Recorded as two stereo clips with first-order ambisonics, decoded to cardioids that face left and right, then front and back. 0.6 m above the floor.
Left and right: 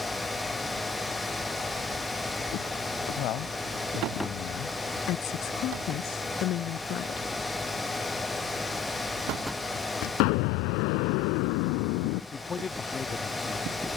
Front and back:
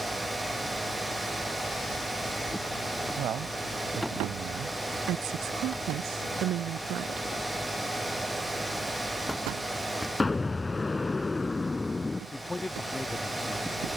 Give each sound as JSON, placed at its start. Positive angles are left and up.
{"t": 3.2, "sound": "a man speaking", "azimuth_deg": 130}
{"t": 5.1, "sound": "a woman speaking", "azimuth_deg": 135}
{"t": 10.2, "sound": "an explosion", "azimuth_deg": 80}
{"t": 12.3, "sound": "a man speaking", "azimuth_deg": 70}